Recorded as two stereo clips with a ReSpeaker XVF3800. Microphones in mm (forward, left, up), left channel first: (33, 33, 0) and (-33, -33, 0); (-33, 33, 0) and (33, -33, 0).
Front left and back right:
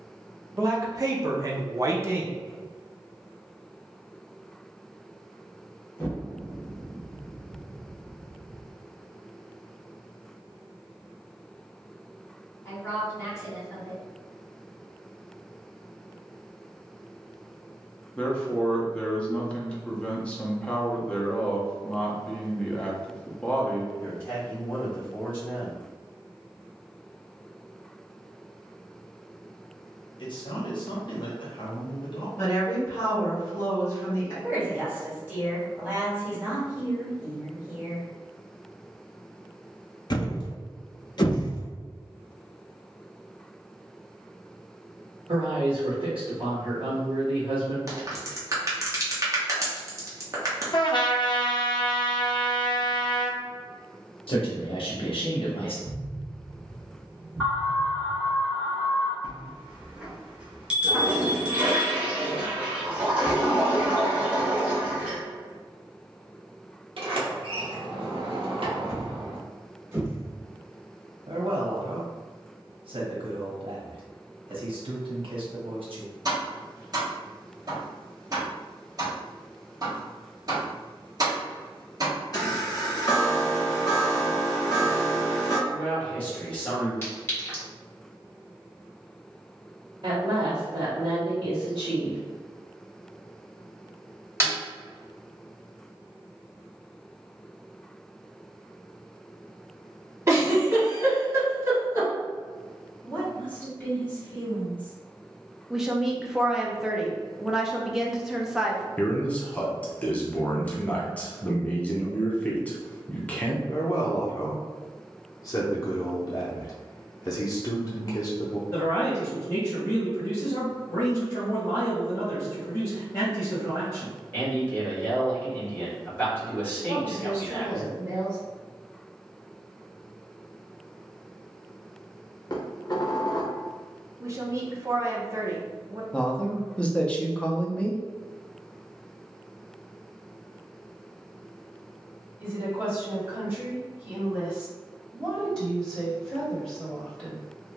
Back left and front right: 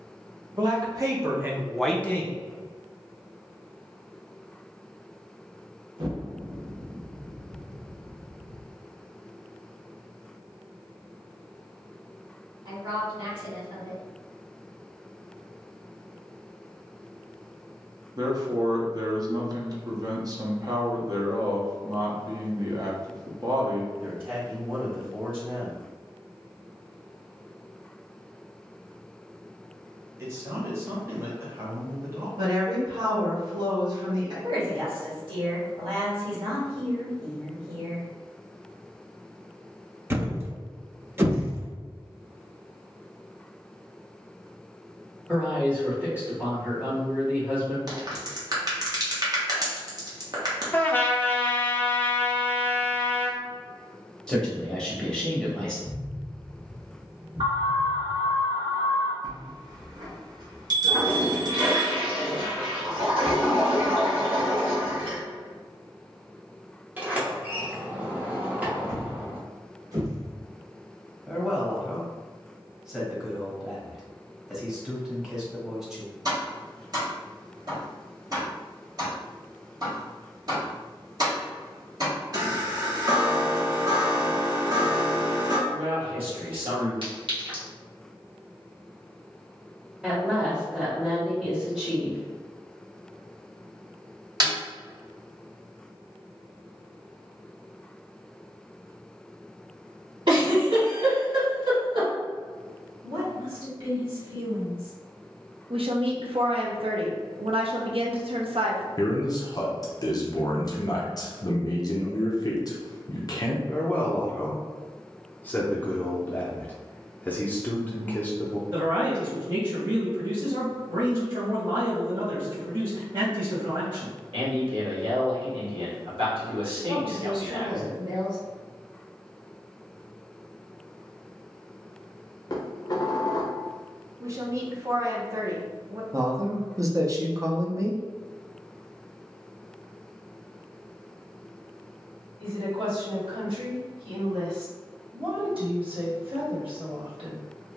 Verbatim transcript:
Black paper and white ink. I robbed Maximus of it. Therefore, there is nothing to prevent some power thereof not being the act of the body. You're attacking wood of the forge now. It sounded something like the howling of the dog. But every power flows from the... Where's Augustus, dear? Alas, he's not here, even here. Her eyes were fixed upon her unworthy husband. Certainly, I should be ashamed of myself. Farewell, Otto, said the good old abbot, as he stooped and kissed the boy's cheek. Throughout history, some... At last, that landing is achieved. What must have been his feelings? We shall meet before I am thirty, when I shall begin to turn side. Here in this hut is born tonight the maiden of your fate. You can't... Farewell, Otto, said the good old abbot, as he stooped and kissed the boy. The varieties which nature really produces are brains which are more liable than others to produce antisocial action. Andy gave a yell like an Indian, about to do a stage scouting act. Mills. We shall meet before I am thirty. What... Father, was that you calling me? Is it a question of country? He enlists. Why do you say feathers so often?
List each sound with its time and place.
0.5 s a man speaking: 85° right, 1.1 m; by 2.4 s 160° left, 0.5 m
6.0 s an explosion: 20° right, 0.9 m
12.7 s a woman speaking: 10° right, 1.7 m
18.2 s a man speaking: 30° right, 0.7 m
24.0 s a man speaking: 20° right, 1.3 m
30.2 s a man speaking: 15° left, 0.8 m
32.4 s a woman speaking: 10° right, 1.8 m
34.4 s a woman speaking: 60° right, 1.9 m
40.1 s a thud: 15° left, 0.6 m
45.3 s a man speaking: 115° right, 1.0 m
47.9 s a crack: 85° right, 0.9 m
50.7 s a trumpet: 65° left, 0.5 m
54.3 s a man speaking: 50° left, 0.7 m
55.9 s an explosion: 105° right, 0.7 m
57.4 s an alarm: 50° right, 1.7 m
59.2 s a bell: 60° right, 0.8 m
60.8 s a toilet flushing: 65° right, 1.3 m
67.0 s a sliding door: 120° right, 0.9 m
68.9 s a thud: 80° right, 0.9 m
71.3 s a man speaking: 130° right, 1.2 m
76.2 s tapping: 90° right, 1.3 m
82.3 s a chime: 5° right, 1.6 m
85.7 s a man speaking: 30° right, 1.6 m
87.0 s a clink: 20° right, 1.3 m
90.0 s a woman speaking: 130° right, 1.0 m
94.4 s a snare drum: 80° right, 1.4 m
100.3 s a giggle: 75° right, 1.6 m
103.0 s a woman speaking: 25° right, 1.8 m
105.7 s a woman speaking: 50° right, 0.6 m
109.0 s a man speaking: 115° left, 0.8 m
113.7 s a man speaking: 75° left, 0.5 m
118.7 s a man speaking: straight ahead, 1.3 m
124.3 s a man speaking: 20° right, 1.4 m
126.9 s a woman speaking: 60° right, 1.8 m
132.5 s dishes clattering: 90° left, 0.5 m
134.2 s a woman speaking: 90° right, 0.6 m
136.1 s a man speaking: 25° right, 0.6 m
142.4 s a woman speaking: 65° right, 1.8 m
145.1 s a woman speaking: 35° right, 1.7 m